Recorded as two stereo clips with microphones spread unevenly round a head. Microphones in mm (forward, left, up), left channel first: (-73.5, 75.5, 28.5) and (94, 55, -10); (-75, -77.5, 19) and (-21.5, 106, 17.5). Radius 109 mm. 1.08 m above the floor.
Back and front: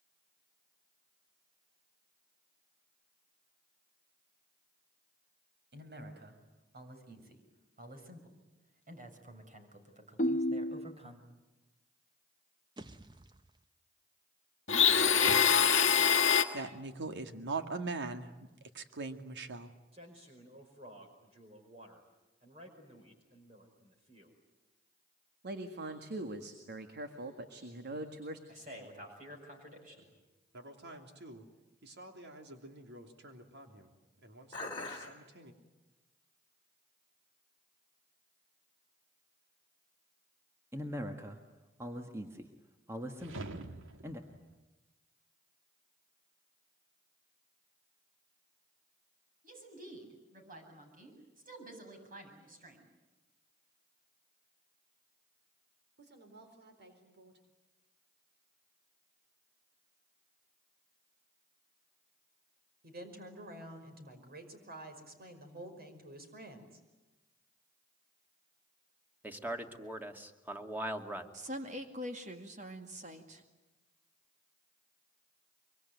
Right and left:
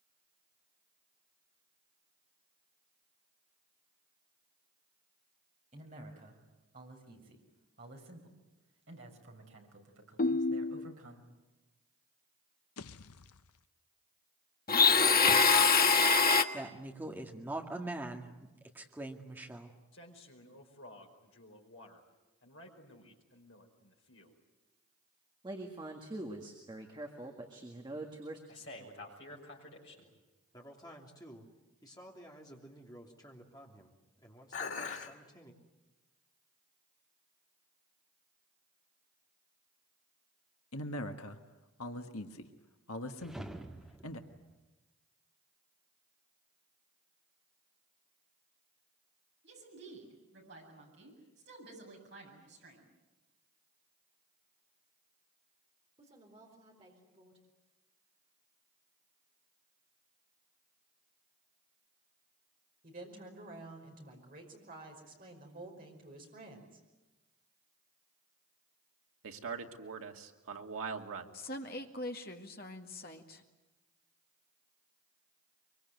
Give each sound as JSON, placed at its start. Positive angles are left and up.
{"t": 5.7, "sound": "a man speaking", "azimuth_deg": 15, "distance_m": 5.5}
{"t": 10.2, "sound": "a ringtone", "azimuth_deg": -150, "distance_m": 0.6}
{"t": 12.8, "sound": "a pop", "azimuth_deg": -80, "distance_m": 0.5}
{"t": 14.7, "sound": "a blender", "azimuth_deg": -150, "distance_m": 1.4}
{"t": 16.5, "sound": "a woman speaking", "azimuth_deg": -10, "distance_m": 1.9}
{"t": 19.9, "sound": "a man speaking", "azimuth_deg": -70, "distance_m": 4.5}
{"t": 25.4, "sound": "a man speaking", "azimuth_deg": 5, "distance_m": 1.8}
{"t": 28.5, "sound": "a man speaking", "azimuth_deg": -65, "distance_m": 7.0}
{"t": 30.5, "sound": "a man speaking", "azimuth_deg": -30, "distance_m": 3.0}
{"t": 34.5, "sound": "dishes clattering", "azimuth_deg": -115, "distance_m": 2.5}
{"t": 40.7, "sound": "a man speaking", "azimuth_deg": -85, "distance_m": 1.4}
{"t": 43.2, "sound": "a whoosh", "azimuth_deg": -15, "distance_m": 1.5}
{"t": 49.4, "sound": "a woman speaking", "azimuth_deg": 30, "distance_m": 8.0}
{"t": 56.0, "sound": "a woman speaking", "azimuth_deg": 10, "distance_m": 4.0}
{"t": 62.8, "sound": "a woman speaking", "azimuth_deg": 20, "distance_m": 5.5}
{"t": 69.2, "sound": "a man speaking", "azimuth_deg": 70, "distance_m": 2.5}
{"t": 71.3, "sound": "a woman speaking", "azimuth_deg": -60, "distance_m": 2.0}